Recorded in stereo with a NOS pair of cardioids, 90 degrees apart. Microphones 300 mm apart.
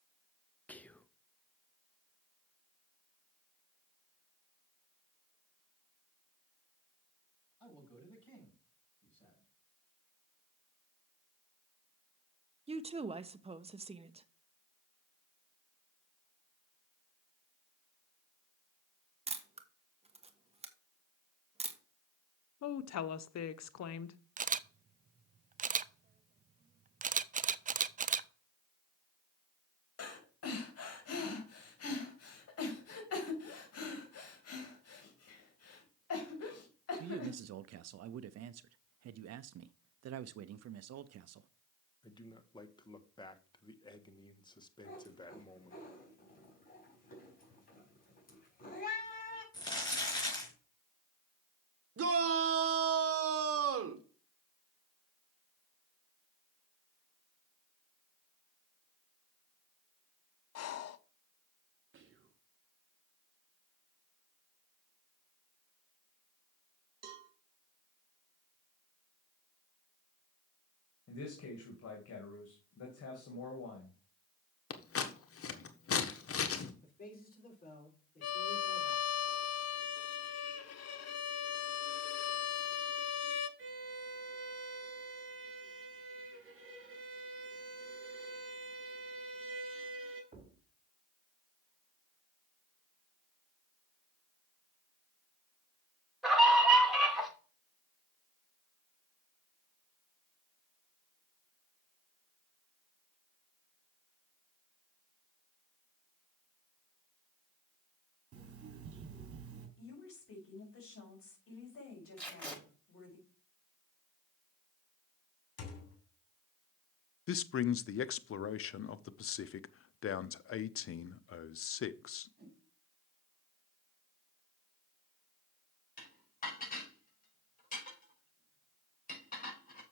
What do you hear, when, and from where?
0.7 s whispering: 5° left, 0.6 m
7.6 s a man speaking: 15° left, 7.5 m
12.7 s a woman speaking: 20° right, 1.1 m
19.3 s a camera shutter: 20° right, 1.4 m
22.6 s a woman speaking: 65° left, 0.9 m
24.4 s a camera shutter: 25° right, 0.6 m
30.0 s breathing: 50° left, 3 m
37.0 s a man speaking: 60° right, 0.6 m
42.0 s a man speaking: 15° left, 1.4 m
44.8 s a cat meowing: 30° left, 5 m
49.5 s crumpling: 15° left, 5 m
52.0 s a shout: 50° right, 1.5 m
60.5 s breathing: 55° left, 0.7 m
61.9 s whispering: 45° right, 1.0 m
67.0 s a cowbell: 60° right, 1.9 m
71.1 s a man speaking: 55° left, 2.5 m
74.7 s scissors: 50° left, 1.5 m
76.8 s a man speaking: 30° left, 5.5 m
78.2 s a violin: 55° left, 1.1 m
83.6 s a violin: 45° right, 4 m
90.3 s a thud: 25° right, 3 m
96.2 s a scream: straight ahead, 6 m
108.3 s an alarm clock: 50° right, 2.5 m
109.8 s a woman speaking: 45° left, 5.5 m
112.2 s tape being pulled: 5° left, 7 m
115.6 s a thud: 55° left, 3 m
117.3 s a man speaking: 45° left, 0.7 m
122.4 s a whoosh: 35° right, 4 m
126.0 s dishes clattering: 30° left, 5.5 m